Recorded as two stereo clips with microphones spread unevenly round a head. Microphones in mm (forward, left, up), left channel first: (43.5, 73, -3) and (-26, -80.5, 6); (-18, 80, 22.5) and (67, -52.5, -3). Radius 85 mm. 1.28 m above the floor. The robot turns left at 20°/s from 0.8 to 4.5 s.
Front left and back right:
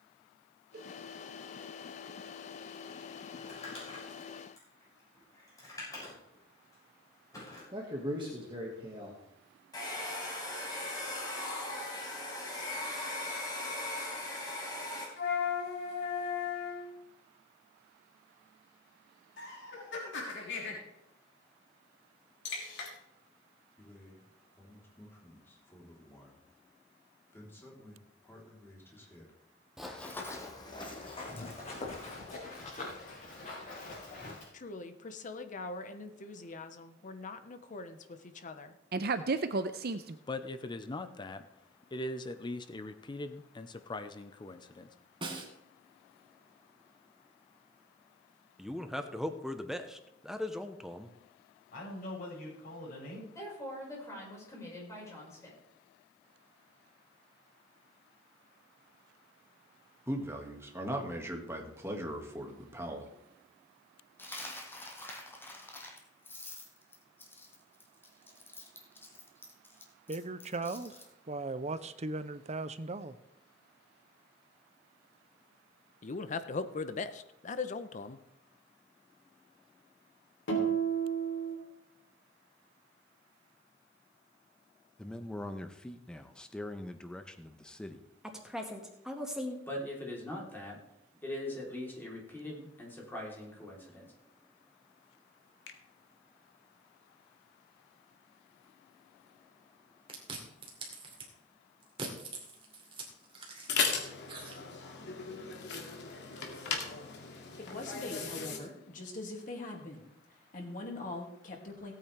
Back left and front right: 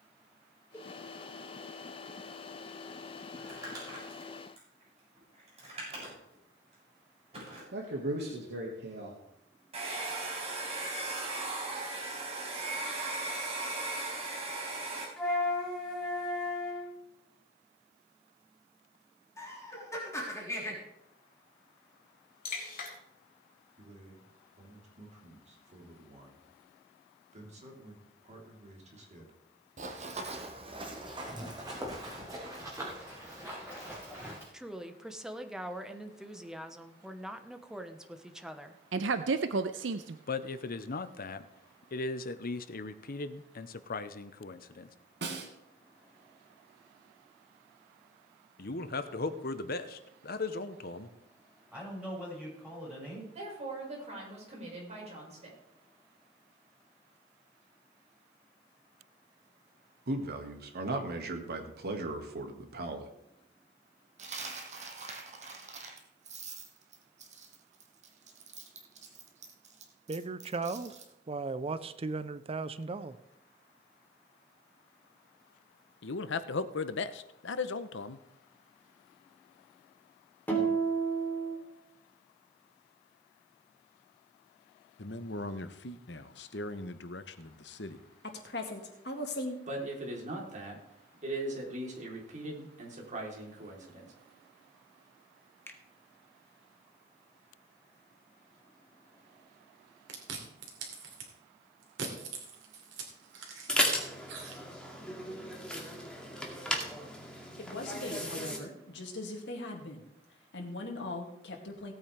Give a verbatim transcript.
Doctor Bruce was very pale. Then suddenly, partner raised his head. Truly, Priscilla Gower and enthusiasm were not in accordance with each other. And how difficult it seems to be. But if it is not that, it is at least a repeated and surprising coincidence. You will have to hope for the best. That is all, Tom. I don't know whether you'd call it a name. Therefore, the crime was committed by John Smith. Food values are not measured by the pleasure afforded the palate. Bigger child? Why, what's two hundred thousand dollars? You will have to hope for the best. That is all, Tom. The men were on their feet now, staring in the direction of the city. At present, I will see. But if it is not that, it is at least a repeated and surprising coincidence. It was fate, however, just as if they had been, and one and all kept their place.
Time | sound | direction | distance
0.7 | a cowbell | 160° right | 1.3 m
3.4 | crumpling | 15° left | 7 m
7.7 | a man speaking | 50° right | 1.8 m
9.7 | a hair dryer | 5° right | 4 m
15.2 | a flute | 35° left | 4.5 m
19.4 | laughter | 50° left | 3.5 m
22.4 | dripping | 90° left | 3.5 m
23.8 | a man speaking | 10° right | 3.5 m
29.8 | running footsteps | 35° right | 1.6 m
34.5 | a woman speaking | 25° left | 1.1 m
38.9 | a woman speaking | 85° right | 0.5 m
40.3 | a man speaking | 115° left | 0.7 m
45.2 | a snare drum | 60° right | 1.8 m
48.6 | a man speaking | 155° left | 0.9 m
51.7 | a man speaking | 25° left | 6 m
53.3 | a woman speaking | 10° right | 5.5 m
60.1 | a man speaking | 40° right | 1.9 m
64.2 | a dropped coin | 15° right | 2 m
70.1 | a man speaking | 75° right | 0.6 m
76.0 | a man speaking | 115° left | 0.8 m
80.5 | a guitar | 45° left | 3 m
85.0 | a man speaking | 150° left | 0.9 m
88.2 | a woman speaking | 160° left | 1.9 m
89.7 | a man speaking | 15° right | 3.5 m
95.7 | a finger snap | 45° left | 1.5 m
100.1 | chewing | 55° right | 2.5 m
103.7 | dishes clattering | 40° left | 2 m
107.6 | a woman speaking | 110° left | 2.5 m